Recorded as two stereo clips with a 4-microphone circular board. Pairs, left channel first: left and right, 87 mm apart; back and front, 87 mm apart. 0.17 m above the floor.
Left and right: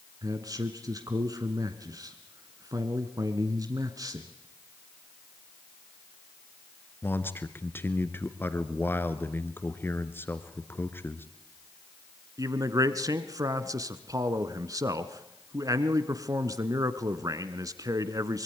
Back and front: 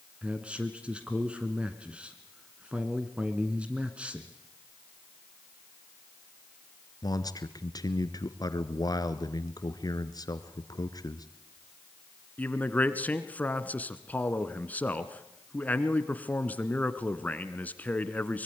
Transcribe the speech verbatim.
Pat searched his clothes for matches, finally finding his matchstick. Monster continued to utter wild and incoherent self-reproaches. Even the great Saint Francis of Paulo himself, who annually performs the miracle of rain and has carried every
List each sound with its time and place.
0.2 s a man speaking: 75° right, 1.6 m
7.0 s a man speaking: 150° left, 1.8 m
12.4 s a man speaking: 115° right, 1.6 m